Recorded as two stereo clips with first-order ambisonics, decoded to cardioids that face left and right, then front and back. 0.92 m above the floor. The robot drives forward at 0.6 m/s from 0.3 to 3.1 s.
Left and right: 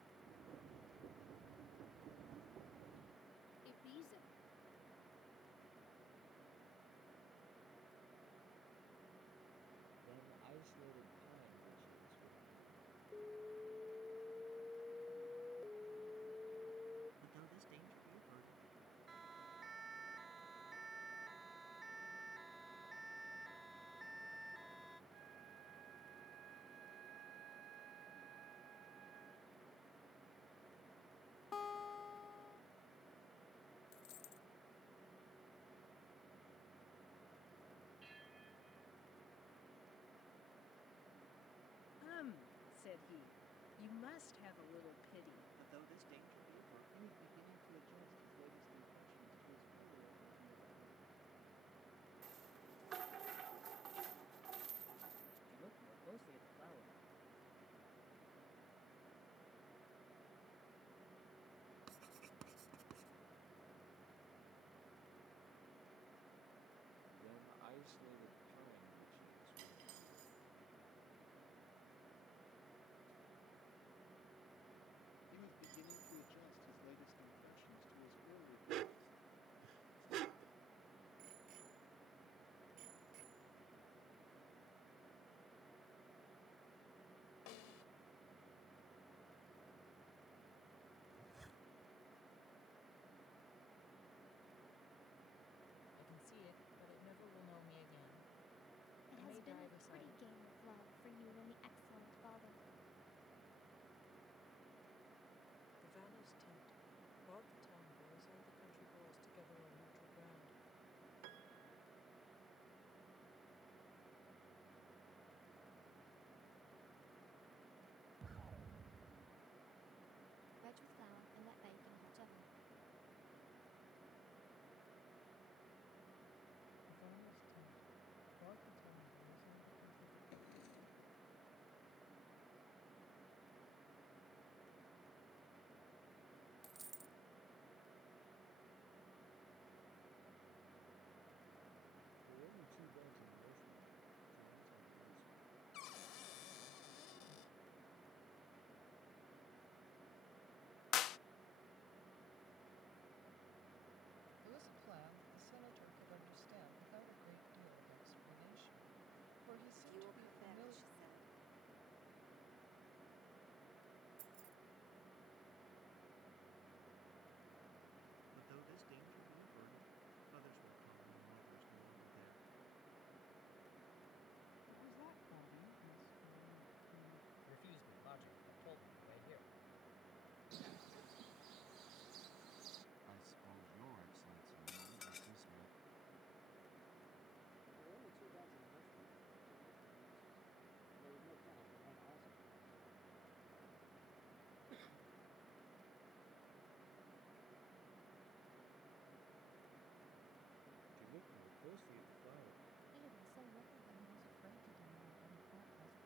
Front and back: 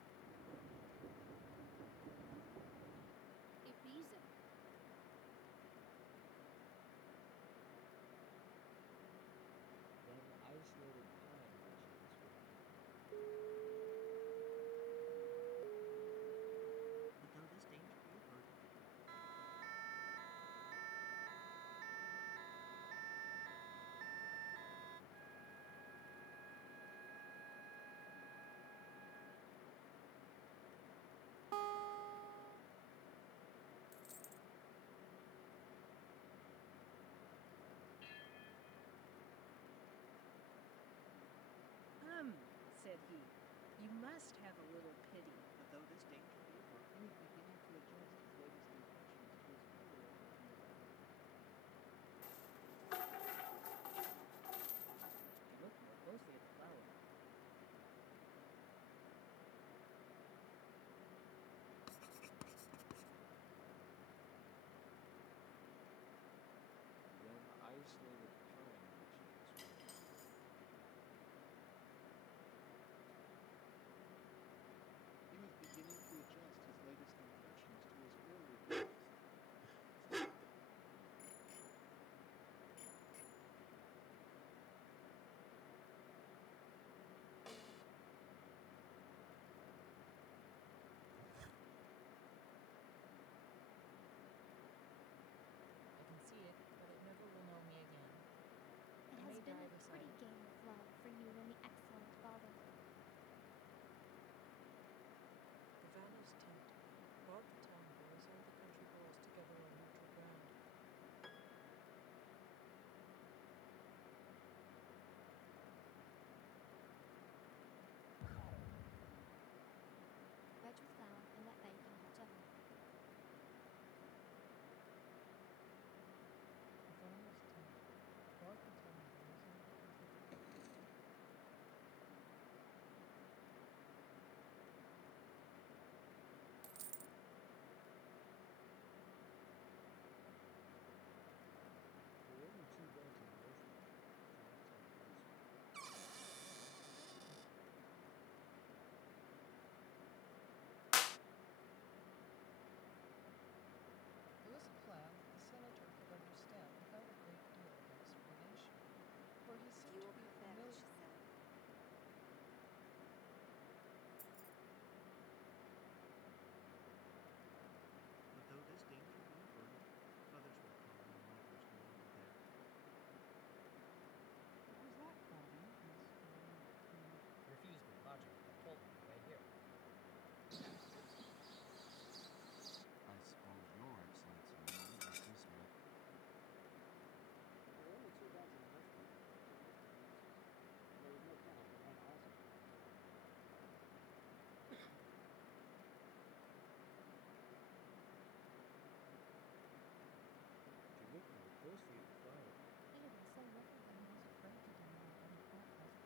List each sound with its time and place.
3.6 s a woman speaking: 125° left
10.0 s a man speaking: 125° right
13.1 s an alarm: 170° left
17.2 s a man speaking: 95° right
19.1 s a siren: 160° right; by 25.0 s straight behind
25.1 s a flute: 135° right
31.5 s a guitar: 155° left
33.9 s a dropped coin: 75° left
38.0 s a bell: 10° right
42.0 s a woman speaking: 135° left
45.6 s a man speaking: 105° right
46.9 s a man speaking: 50° right
52.2 s a rattle: 30° right
55.5 s a man speaking: straight behind
61.9 s writing: 35° right
67.2 s a man speaking: 75° right
69.6 s cutlery clinking: 75° right
75.3 s a man speaking: 65° left
78.7 s a dog barking: 100° right
81.2 s a bicycle bell: 45° right
87.5 s a snare drum: 85° left
91.1 s a zipper: 170° right
96.0 s a woman speaking: 140° left
99.1 s a woman speaking: 35° left
105.8 s a woman speaking: 165° left
111.2 s a piano: 85° right
118.2 s an explosion: 20° right
120.6 s a woman speaking: 70° right
126.9 s a woman speaking: 75° left
130.3 s a drawer: 55° left
136.6 s a dropped coin: 165° right
142.3 s a man speaking: 90° right
145.7 s a cupboard door: 120° left
150.9 s a clap: 45° left
154.4 s a woman speaking: 90° right
159.8 s a woman speaking: 80° right
164.2 s keys jangling: 90° right
168.3 s a man speaking: 95° right
174.7 s a woman speaking: 100° left
177.4 s a man speaking: 85° left
180.5 s a bird: 110° right
183.1 s a man speaking: 40° right
184.7 s dishes clattering: 25° left
187.8 s a man speaking: straight ahead
194.7 s a cough: 140° right
201.0 s a man speaking: 120° right
202.9 s a woman speaking: 160° right